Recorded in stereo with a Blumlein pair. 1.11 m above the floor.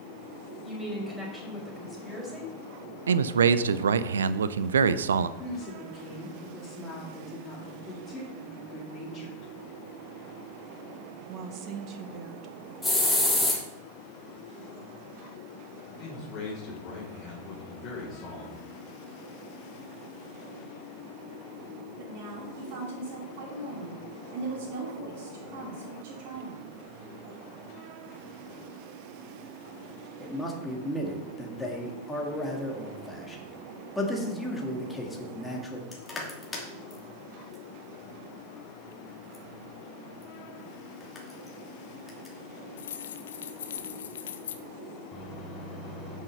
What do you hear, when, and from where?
0.6 s a woman speaking: 5° right, 4.5 m
3.1 s a man speaking: 70° right, 0.5 m
5.4 s a woman speaking: 30° left, 3 m
11.3 s a woman speaking: 35° right, 1.5 m
12.8 s a hiss: 10° left, 5 m
16.0 s a man speaking: 35° left, 3.5 m
22.0 s a woman speaking: 45° right, 3 m
30.2 s a man speaking: 10° left, 2.5 m
35.9 s crushing: 15° left, 3 m
42.8 s keys jangling: 60° left, 0.7 m
45.1 s a microwave: 20° left, 4.5 m